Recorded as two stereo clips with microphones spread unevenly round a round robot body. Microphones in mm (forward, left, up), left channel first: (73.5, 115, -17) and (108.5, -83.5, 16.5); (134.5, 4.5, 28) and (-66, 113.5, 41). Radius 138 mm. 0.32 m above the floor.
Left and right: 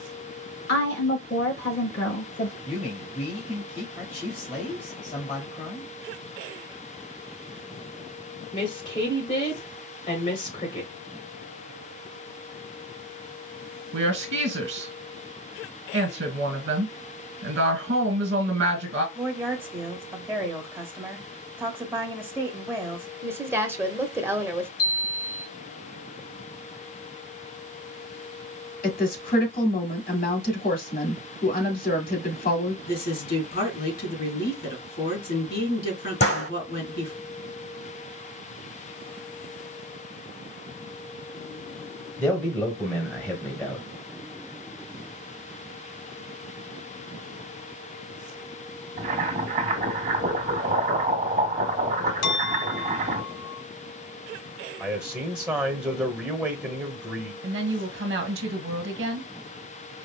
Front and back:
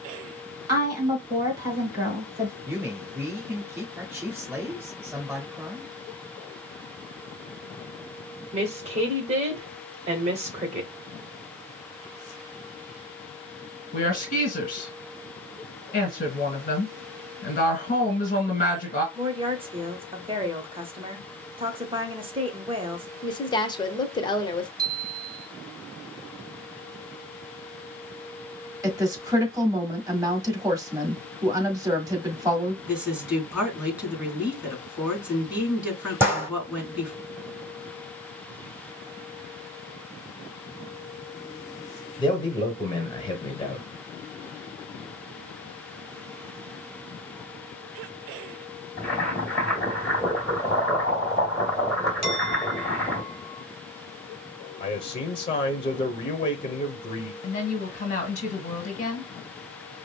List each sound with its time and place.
0.7 s a woman speaking: 80° left, 3 m
2.6 s a man speaking: 75° left, 1.5 m
8.5 s a woman speaking: 115° left, 1.3 m
13.9 s a woman speaking: 70° right, 1.7 m
19.1 s a woman speaking: 170° right, 0.9 m
23.2 s a woman speaking: 5° left, 0.9 m
24.8 s a chime: 80° left, 3.5 m
28.8 s a woman speaking: 80° left, 1.7 m
32.8 s a woman speaking: 65° left, 3.5 m
36.2 s a gunshot: 70° left, 3.5 m
42.2 s a man speaking: 30° left, 1.3 m
49.0 s boiling: 110° right, 1.7 m
52.2 s a clink: 90° left, 1.9 m
54.8 s a man speaking: 15° left, 1.1 m
57.4 s a woman speaking: 75° right, 1.6 m